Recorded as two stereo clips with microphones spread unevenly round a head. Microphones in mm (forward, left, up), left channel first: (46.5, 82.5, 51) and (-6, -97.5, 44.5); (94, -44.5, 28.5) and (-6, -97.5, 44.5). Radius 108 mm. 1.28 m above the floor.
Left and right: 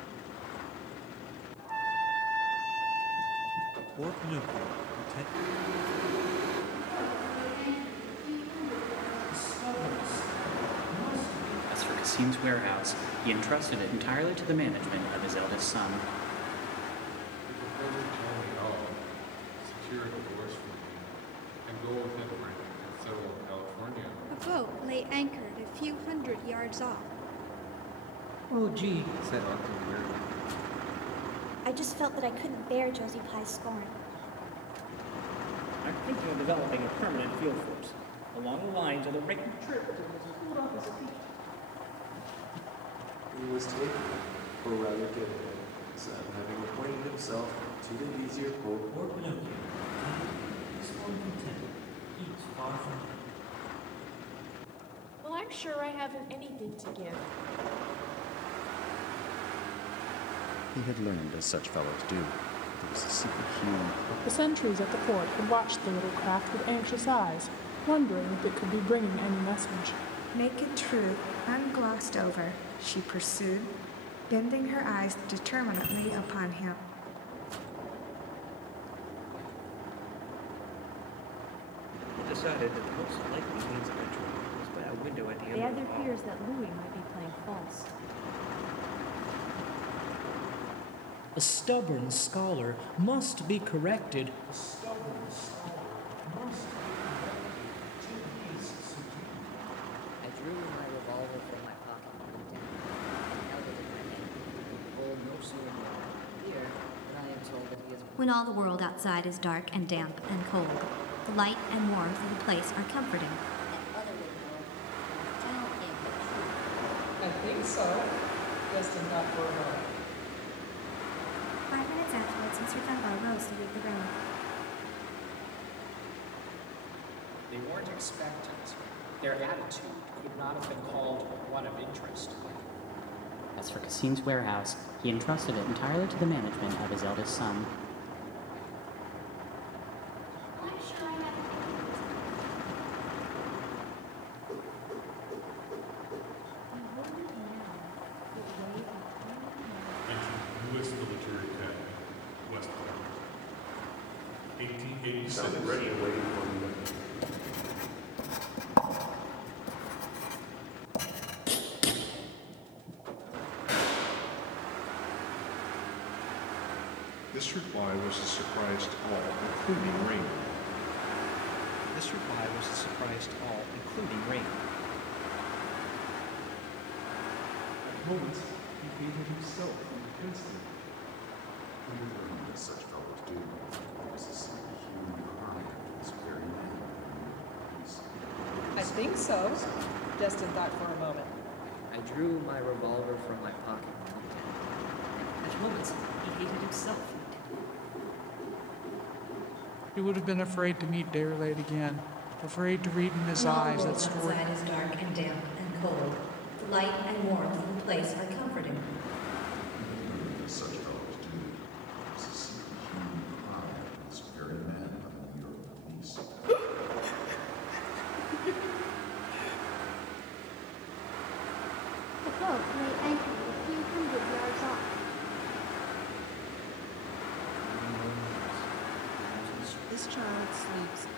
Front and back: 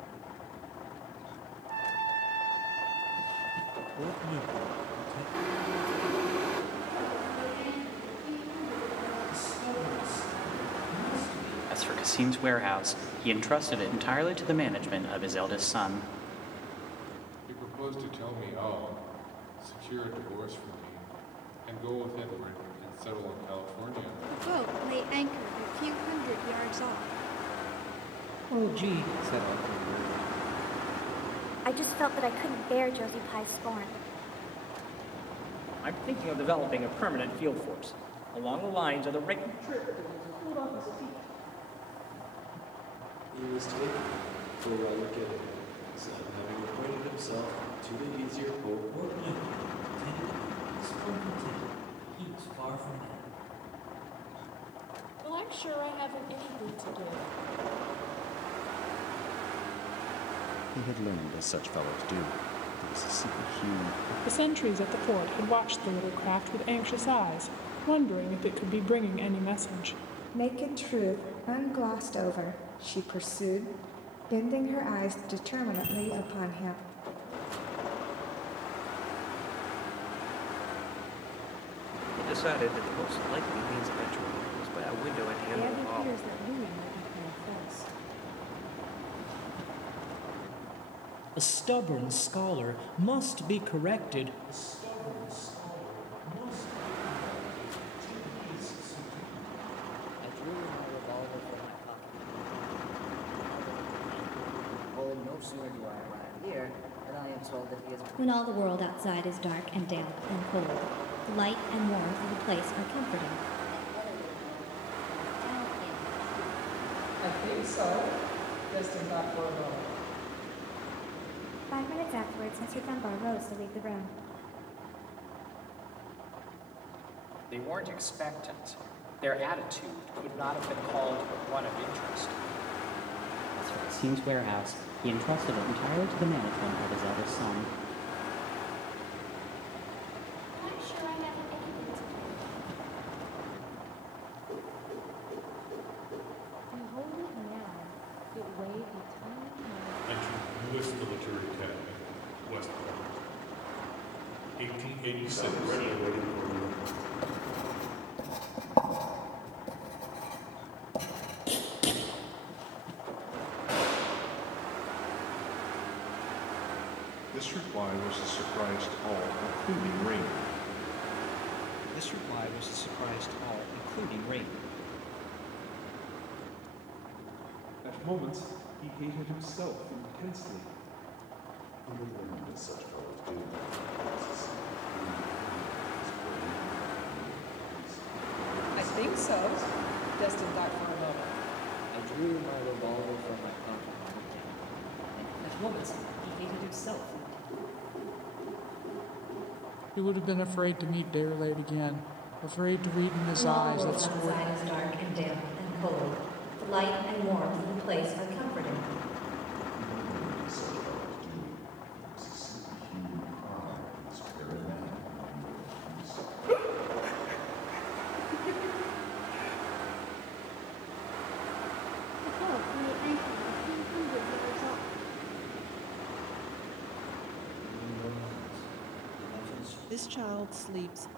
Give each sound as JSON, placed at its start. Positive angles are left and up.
{"t": 1.6, "sound": "a trumpet", "azimuth_deg": 180, "distance_m": 5.5}
{"t": 4.0, "sound": "a man speaking", "azimuth_deg": 165, "distance_m": 0.7}
{"t": 5.3, "sound": "boiling", "azimuth_deg": -70, "distance_m": 3.0}
{"t": 6.7, "sound": "a woman speaking", "azimuth_deg": 150, "distance_m": 7.0}
{"t": 9.3, "sound": "a man speaking", "azimuth_deg": -175, "distance_m": 7.5}
{"t": 11.7, "sound": "a man speaking", "azimuth_deg": -70, "distance_m": 1.7}
{"t": 17.5, "sound": "a man speaking", "azimuth_deg": -135, "distance_m": 3.0}
{"t": 24.3, "sound": "a woman speaking", "azimuth_deg": -160, "distance_m": 0.5}
{"t": 28.5, "sound": "a man speaking", "azimuth_deg": -140, "distance_m": 1.2}
{"t": 31.6, "sound": "a woman speaking", "azimuth_deg": -50, "distance_m": 1.0}
{"t": 35.8, "sound": "a man speaking", "azimuth_deg": -55, "distance_m": 2.0}
{"t": 39.5, "sound": "a woman speaking", "azimuth_deg": 105, "distance_m": 2.5}
{"t": 43.3, "sound": "a man speaking", "azimuth_deg": 180, "distance_m": 3.0}
{"t": 48.9, "sound": "a man speaking", "azimuth_deg": -170, "distance_m": 6.0}
{"t": 55.2, "sound": "a woman speaking", "azimuth_deg": -15, "distance_m": 1.9}
{"t": 60.8, "sound": "a man speaking", "azimuth_deg": 25, "distance_m": 0.5}
{"t": 64.3, "sound": "a woman speaking", "azimuth_deg": 5, "distance_m": 0.9}
{"t": 70.3, "sound": "a woman speaking", "azimuth_deg": 80, "distance_m": 1.3}
{"t": 75.7, "sound": "a bicycle bell", "azimuth_deg": 165, "distance_m": 7.5}
{"t": 82.1, "sound": "a man speaking", "azimuth_deg": -60, "distance_m": 1.6}
{"t": 85.5, "sound": "a woman speaking", "azimuth_deg": 170, "distance_m": 1.3}
{"t": 91.4, "sound": "a man speaking", "azimuth_deg": 25, "distance_m": 0.9}
{"t": 94.5, "sound": "a man speaking", "azimuth_deg": 170, "distance_m": 6.5}
{"t": 100.2, "sound": "a man speaking", "azimuth_deg": 30, "distance_m": 1.1}
{"t": 104.7, "sound": "a man speaking", "azimuth_deg": -90, "distance_m": 3.5}
{"t": 108.2, "sound": "a woman speaking", "azimuth_deg": 75, "distance_m": 1.0}
{"t": 113.7, "sound": "a woman speaking", "azimuth_deg": 140, "distance_m": 2.5}
{"t": 117.2, "sound": "a woman speaking", "azimuth_deg": 135, "distance_m": 5.0}
{"t": 121.7, "sound": "a woman speaking", "azimuth_deg": 110, "distance_m": 1.4}
{"t": 127.5, "sound": "a man speaking", "azimuth_deg": -70, "distance_m": 3.0}
{"t": 133.6, "sound": "a man speaking", "azimuth_deg": 145, "distance_m": 0.6}
{"t": 140.5, "sound": "a woman speaking", "azimuth_deg": -135, "distance_m": 8.0}
{"t": 144.5, "sound": "a whoosh", "azimuth_deg": 180, "distance_m": 2.5}
{"t": 146.7, "sound": "a woman speaking", "azimuth_deg": -95, "distance_m": 1.4}
{"t": 150.1, "sound": "a man speaking", "azimuth_deg": -125, "distance_m": 6.0}
{"t": 155.2, "sound": "a man speaking", "azimuth_deg": 170, "distance_m": 4.5}
{"t": 156.8, "sound": "writing", "azimuth_deg": 90, "distance_m": 1.9}
{"t": 161.5, "sound": "writing", "azimuth_deg": 70, "distance_m": 3.0}
{"t": 163.7, "sound": "a gunshot", "azimuth_deg": 115, "distance_m": 9.5}
{"t": 167.3, "sound": "a man speaking", "azimuth_deg": 115, "distance_m": 1.9}
{"t": 171.9, "sound": "a man speaking", "azimuth_deg": 20, "distance_m": 0.9}
{"t": 177.8, "sound": "a man speaking", "azimuth_deg": -130, "distance_m": 1.9}
{"t": 181.9, "sound": "a man speaking", "azimuth_deg": 70, "distance_m": 4.0}
{"t": 188.8, "sound": "a woman speaking", "azimuth_deg": 15, "distance_m": 1.7}
{"t": 191.9, "sound": "a man speaking", "azimuth_deg": 50, "distance_m": 1.4}
{"t": 195.4, "sound": "a man speaking", "azimuth_deg": 95, "distance_m": 2.5}
{"t": 197.5, "sound": "a whoosh", "azimuth_deg": 155, "distance_m": 9.5}
{"t": 200.0, "sound": "a woman speaking", "azimuth_deg": -15, "distance_m": 0.9}
{"t": 203.3, "sound": "a woman speaking", "azimuth_deg": 125, "distance_m": 5.0}
{"t": 209.8, "sound": "a man speaking", "azimuth_deg": 90, "distance_m": 5.5}
{"t": 216.5, "sound": "a giggle", "azimuth_deg": 115, "distance_m": 1.3}
{"t": 222.2, "sound": "a woman speaking", "azimuth_deg": 165, "distance_m": 1.0}
{"t": 227.6, "sound": "a man speaking", "azimuth_deg": 80, "distance_m": 4.0}
{"t": 229.9, "sound": "a woman speaking", "azimuth_deg": -130, "distance_m": 0.6}